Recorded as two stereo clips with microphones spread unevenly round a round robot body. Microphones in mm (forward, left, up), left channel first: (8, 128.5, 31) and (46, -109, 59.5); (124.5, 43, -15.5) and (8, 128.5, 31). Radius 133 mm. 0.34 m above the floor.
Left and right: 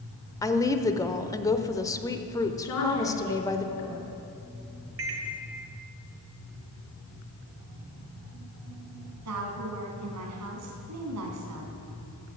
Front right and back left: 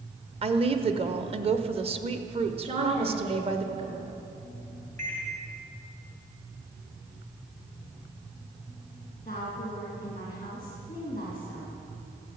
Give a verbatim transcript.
I leave the gall and go for the sweet fruits promised to me by the... Thou who art in my house, name thy son.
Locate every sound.
0.4 s a woman speaking: 120° left, 0.9 m
2.6 s a woman speaking: 105° left, 4.5 m
5.0 s a microwave: 100° right, 1.9 m
9.2 s a woman speaking: 100° right, 3 m